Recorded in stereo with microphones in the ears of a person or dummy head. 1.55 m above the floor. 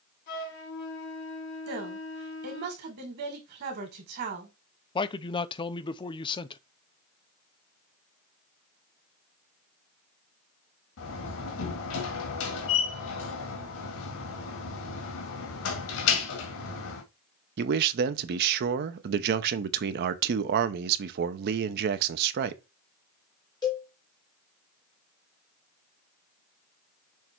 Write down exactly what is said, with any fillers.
Still, it must have been very clever to tell. Why could you not tell me before you sent it? You wish then to be sure of the junction between our two armies before Lee and Jackson strike.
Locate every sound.
0.3 s a flute: 45° left (ahead or behind), 3.5 m
1.7 s a woman speaking: 55° right (ahead or behind), 2.0 m
5.0 s a man speaking: 20° left (ahead or behind), 0.5 m
11.0 s a door slam: 70° left (ahead or behind), 1.6 m
17.6 s a man speaking: 60° right (ahead or behind), 0.7 m
23.6 s a cowbell: 15° left (ahead or behind), 2.5 m